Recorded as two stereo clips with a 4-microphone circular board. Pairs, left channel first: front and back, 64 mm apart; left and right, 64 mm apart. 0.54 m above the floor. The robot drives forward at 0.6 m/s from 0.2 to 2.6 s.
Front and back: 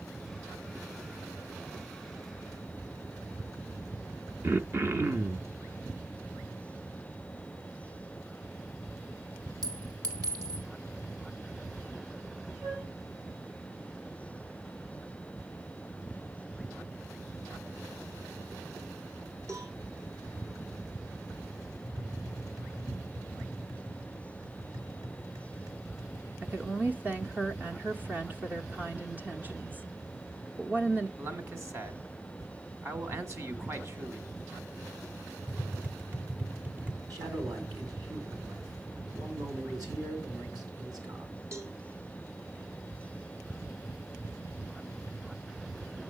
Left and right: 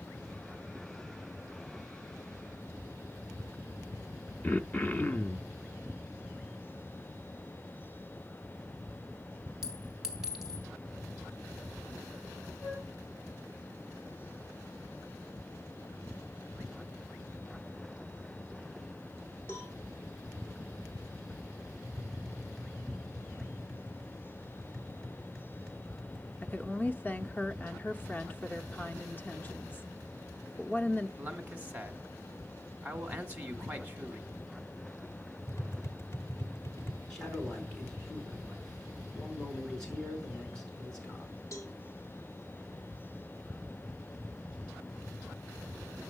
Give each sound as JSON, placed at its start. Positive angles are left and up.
{"t": 4.4, "sound": "throat clearing", "azimuth_deg": 145, "distance_m": 0.5}
{"t": 9.6, "sound": "a clink", "azimuth_deg": -170, "distance_m": 2.0}
{"t": 12.6, "sound": "a flute", "azimuth_deg": 135, "distance_m": 6.5}
{"t": 19.5, "sound": "a cowbell", "azimuth_deg": 145, "distance_m": 3.5}
{"t": 21.8, "sound": "tapping", "azimuth_deg": 170, "distance_m": 3.5}
{"t": 26.4, "sound": "a woman speaking", "azimuth_deg": 135, "distance_m": 0.8}
{"t": 31.2, "sound": "a man speaking", "azimuth_deg": -150, "distance_m": 1.6}
{"t": 35.5, "sound": "tapping", "azimuth_deg": 125, "distance_m": 1.4}
{"t": 37.1, "sound": "a man speaking", "azimuth_deg": 170, "distance_m": 4.5}
{"t": 41.5, "sound": "a cowbell", "azimuth_deg": 135, "distance_m": 2.0}